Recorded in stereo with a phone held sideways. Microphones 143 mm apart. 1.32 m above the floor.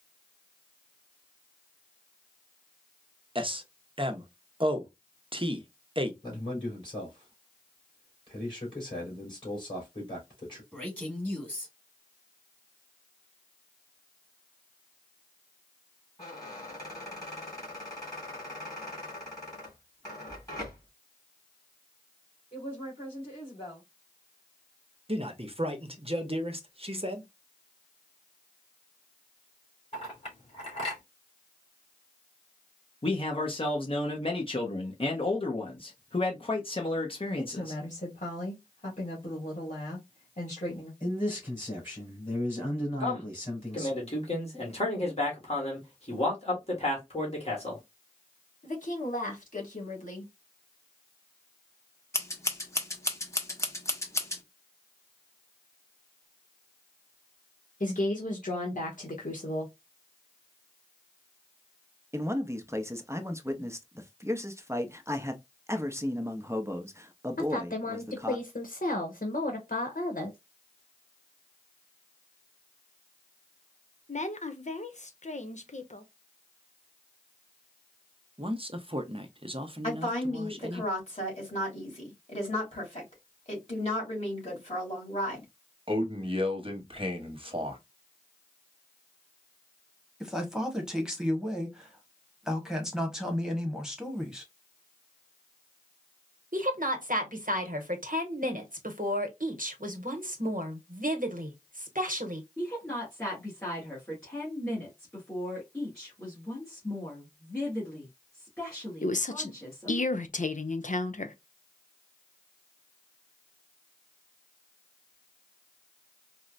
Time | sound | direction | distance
3.4 | a man speaking | 40° right (ahead or behind) | 0.7 m
6.2 | a man speaking | 35° left (ahead or behind) | 3 m
10.7 | a man speaking | 10° left (ahead or behind) | 1.7 m
16.2 | a squeak | 25° left (ahead or behind) | 2.5 m
22.5 | a woman speaking | 40° left (ahead or behind) | 2 m
25.1 | a man speaking | 45° right (ahead or behind) | 0.7 m
29.9 | a clink | 45° left (ahead or behind) | 3 m
33.0 | a man speaking | 40° left (ahead or behind) | 0.7 m
37.4 | a woman speaking | 55° left (ahead or behind) | 1.6 m
41.0 | a man speaking | 40° left (ahead or behind) | 3 m
43.0 | a man speaking | 45° left (ahead or behind) | 1.4 m
48.6 | a woman speaking | 65° left (ahead or behind) | 1.6 m
52.1 | scissors | 20° left (ahead or behind) | 0.8 m
57.8 | a woman speaking | 65° left (ahead or behind) | 1.0 m
62.1 | a man speaking | 20° right (ahead or behind) | 0.6 m
67.4 | a woman speaking | 85° left | 0.9 m
74.1 | a woman speaking | 55° left (ahead or behind) | 0.7 m
78.4 | a man speaking | 40° right (ahead or behind) | 0.6 m
79.8 | a woman speaking | 45° left (ahead or behind) | 2.5 m
85.9 | a man speaking | 40° right (ahead or behind) | 1.0 m
90.2 | a man speaking | 5° right (ahead or behind) | 1.1 m
96.5 | a woman speaking | 75° right (ahead or behind) | 1.0 m
102.6 | a woman speaking | 15° left (ahead or behind) | 2 m
109.0 | a woman speaking | 60° left (ahead or behind) | 0.6 m